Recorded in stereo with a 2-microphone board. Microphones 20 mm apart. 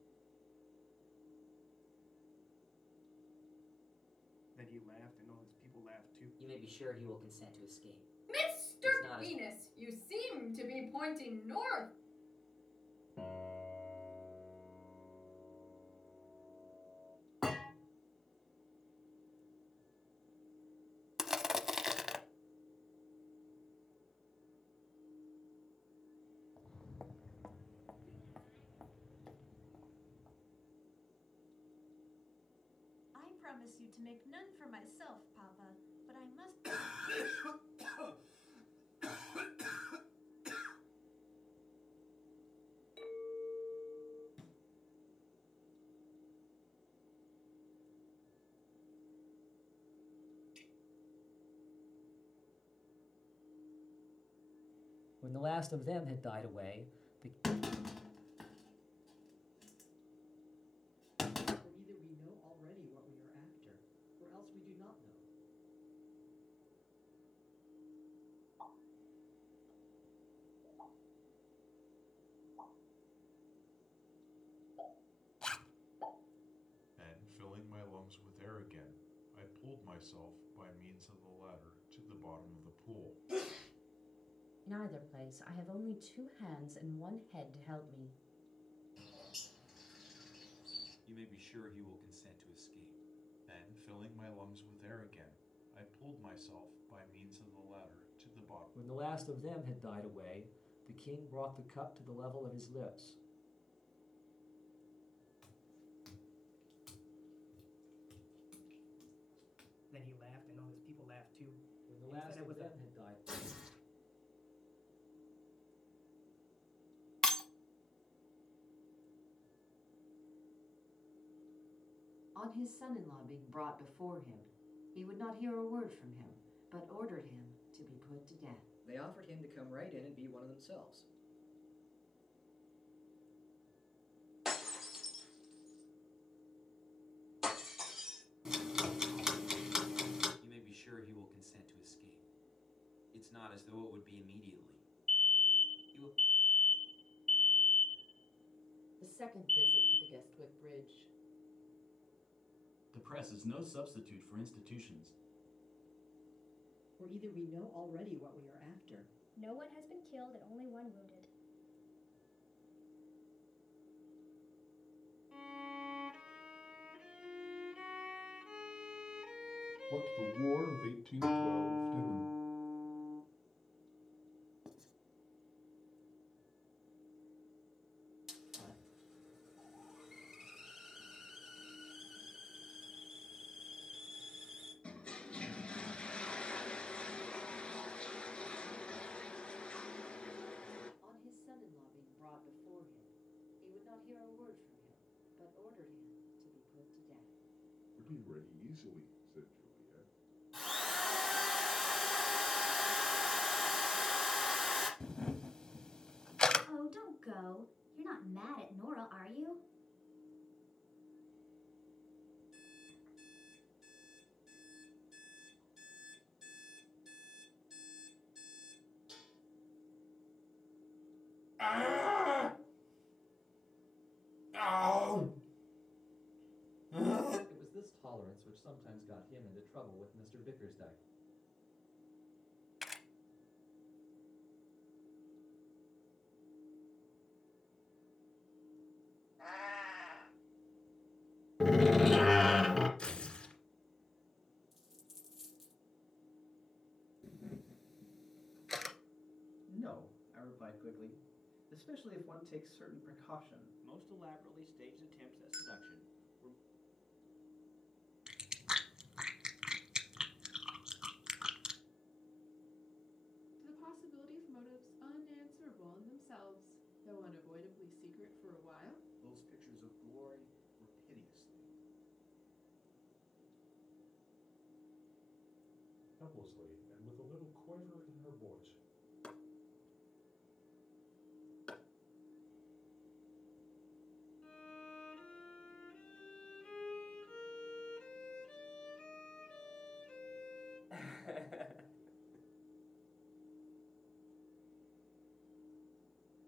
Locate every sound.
4.5 s a man speaking: 45° left (ahead or behind), 1.9 m
6.4 s a man speaking: 20° right (ahead or behind), 5.5 m
8.3 s a shout: 15° right (ahead or behind), 4 m
13.2 s a piano: 20° left (ahead or behind), 1.3 m
17.4 s a thud: 5° right (ahead or behind), 3 m
21.2 s crushing: 25° right (ahead or behind), 0.5 m
26.6 s footsteps: 50° left (ahead or behind), 0.6 m; by 30.8 s 5° left (ahead or behind), 2.5 m
33.1 s a woman speaking: 10° right (ahead or behind), 1.9 m
36.6 s a cough: 40° right (ahead or behind), 3 m
43.0 s a clink: 65° left (ahead or behind), 2.5 m
44.4 s a snare drum: 5° left (ahead or behind), 3.5 m
50.5 s dripping: 45° right (ahead or behind), 5 m
55.2 s a man speaking: 25° left (ahead or behind), 0.9 m
57.4 s a clunk: centre (ahead or behind), 1.5 m
61.6 s a man speaking: 45° right (ahead or behind), 4.5 m
68.6 s a pop: 30° right (ahead or behind), 4.5 m
75.4 s a zipper: 45° left (ahead or behind), 0.6 m
77.0 s a man speaking: 50° right (ahead or behind), 1.6 m
83.3 s a sneeze: 45° right (ahead or behind), 4 m
84.7 s a woman speaking: 10° right (ahead or behind), 1.1 m
89.0 s a bird: 10° right (ahead or behind), 4.5 m
91.1 s a man speaking: 20° right (ahead or behind), 2 m
93.5 s a man speaking: 45° right (ahead or behind), 1.7 m
98.8 s a man speaking: 35° left (ahead or behind), 1.9 m
105.4 s footsteps: 5° left (ahead or behind), 2.5 m; by 109.7 s 50° right (ahead or behind), 3 m
109.9 s a man speaking: 15° right (ahead or behind), 2.5 m
111.9 s a man speaking: 45° right (ahead or behind), 3.5 m
113.3 s tearing paper: 45° right (ahead or behind), 5 m
117.2 s breaking glass: 20° left (ahead or behind), 1.8 m
122.3 s a woman speaking: 50° right (ahead or behind), 2 m
128.8 s a man speaking: centre (ahead or behind), 3 m
134.4 s breaking glass: 20° right (ahead or behind), 4.5 m
138.4 s ticking: 30° right (ahead or behind), 2.5 m
140.4 s a man speaking: 10° left (ahead or behind), 1.9 m
145.1 s a fire alarm: 35° left (ahead or behind), 2.5 m
149.0 s a woman speaking: 45° right (ahead or behind), 4.5 m
152.9 s a man speaking: 50° right (ahead or behind), 3 m
157.0 s a man speaking: 30° right (ahead or behind), 5 m
159.4 s a woman speaking: 10° left (ahead or behind), 1.1 m
165.3 s a violin: 50° right (ahead or behind), 0.9 m
169.9 s a man speaking: 25° left (ahead or behind), 1.9 m
171.2 s a guitar: 30° right (ahead or behind), 5.5 m
174.7 s writing: 30° right (ahead or behind), 0.7 m
178.3 s a hiss: 20° right (ahead or behind), 5 m
184.8 s a toilet flushing: 75° left (ahead or behind), 1.4 m
191.0 s a woman speaking: 40° right (ahead or behind), 4.5 m
198.0 s a man speaking: 25° right (ahead or behind), 4 m
200.5 s a drill: 5° right (ahead or behind), 3.5 m
205.0 s a camera shutter: 45° left (ahead or behind), 0.7 m
206.7 s a woman speaking: 55° right (ahead or behind), 3 m
212.5 s an alarm clock: 25° right (ahead or behind), 5.5 m
219.1 s dishes clattering: 45° right (ahead or behind), 5 m
221.6 s a shout: 15° right (ahead or behind), 5 m
227.5 s a man speaking: 40° right (ahead or behind), 4 m
232.8 s a camera shutter: centre (ahead or behind), 0.8 m
239.4 s a cat meowing: 20° right (ahead or behind), 6 m
241.6 s a door slam: 5° right (ahead or behind), 2.5 m
243.0 s tearing paper: 60° left (ahead or behind), 2.5 m
244.7 s a dropped coin: 15° right (ahead or behind), 3 m
247.2 s a camera shutter: centre (ahead or behind), 1.0 m
249.7 s a man speaking: centre (ahead or behind), 2.5 m
253.8 s a man speaking: 35° right (ahead or behind), 1.6 m
255.5 s a bell: 50° right (ahead or behind), 1.4 m
258.3 s chewing: 35° right (ahead or behind), 0.7 m
263.6 s a woman speaking: 10° left (ahead or behind), 2.5 m
269.2 s a man speaking: 40° right (ahead or behind), 3 m
276.2 s a man speaking: 15° right (ahead or behind), 6 m
279.2 s chopping: 55° left (ahead or behind), 1.8 m
284.4 s a violin: 65° left (ahead or behind), 2.5 m
290.9 s laughter: 25° right (ahead or behind), 1.6 m